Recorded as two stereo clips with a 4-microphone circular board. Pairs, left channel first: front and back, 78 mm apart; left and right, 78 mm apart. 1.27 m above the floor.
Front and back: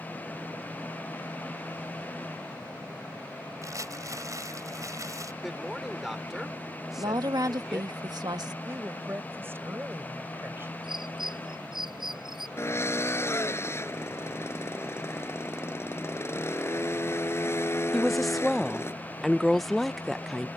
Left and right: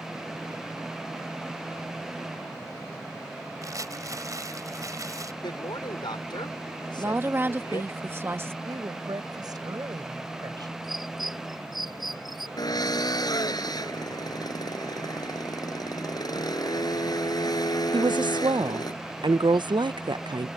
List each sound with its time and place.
3.6 s crumpling: 135° right
5.4 s a man speaking: 95° left
7.0 s a woman speaking: 150° right
8.6 s a woman speaking: 120° right
10.8 s a bird: straight behind
12.6 s a drill: 60° left
17.9 s a woman speaking: 90° right